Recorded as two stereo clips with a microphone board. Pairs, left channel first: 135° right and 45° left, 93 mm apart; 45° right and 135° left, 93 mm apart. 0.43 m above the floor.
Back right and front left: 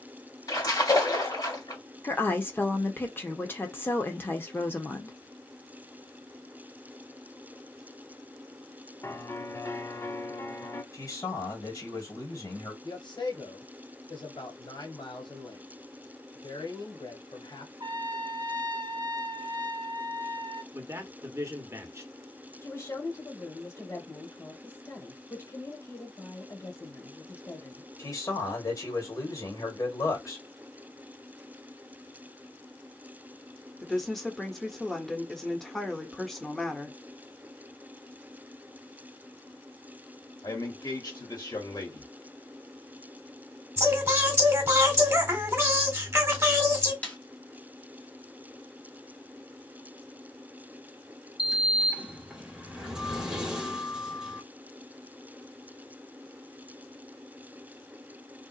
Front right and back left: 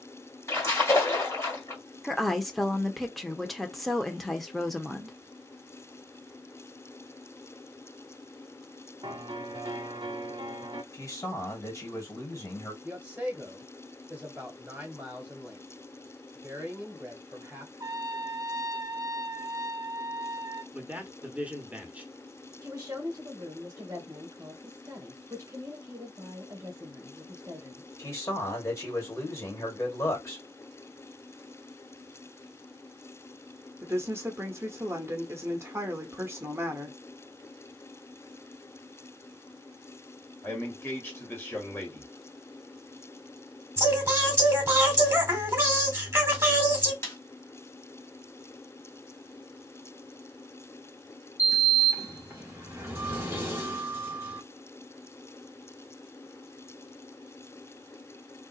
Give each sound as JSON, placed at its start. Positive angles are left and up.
{"t": 0.5, "sound": "a splash", "azimuth_deg": -100, "distance_m": 1.9}
{"t": 2.0, "sound": "a woman speaking", "azimuth_deg": -130, "distance_m": 0.8}
{"t": 9.0, "sound": "a piano", "azimuth_deg": 165, "distance_m": 0.7}
{"t": 10.9, "sound": "a man speaking", "azimuth_deg": -95, "distance_m": 2.0}
{"t": 12.8, "sound": "a man speaking", "azimuth_deg": -155, "distance_m": 1.7}
{"t": 17.8, "sound": "a trumpet", "azimuth_deg": 95, "distance_m": 1.1}
{"t": 20.7, "sound": "a man speaking", "azimuth_deg": 75, "distance_m": 0.9}
{"t": 22.6, "sound": "a woman speaking", "azimuth_deg": -175, "distance_m": 1.3}
{"t": 28.0, "sound": "a man speaking", "azimuth_deg": -95, "distance_m": 2.0}
{"t": 33.8, "sound": "a woman speaking", "azimuth_deg": 140, "distance_m": 0.9}
{"t": 40.4, "sound": "a man speaking", "azimuth_deg": -105, "distance_m": 1.8}
{"t": 43.8, "sound": "singing", "azimuth_deg": 90, "distance_m": 1.6}
{"t": 47.0, "sound": "a snare drum", "azimuth_deg": -75, "distance_m": 1.4}
{"t": 51.4, "sound": "a sliding door", "azimuth_deg": 115, "distance_m": 1.3}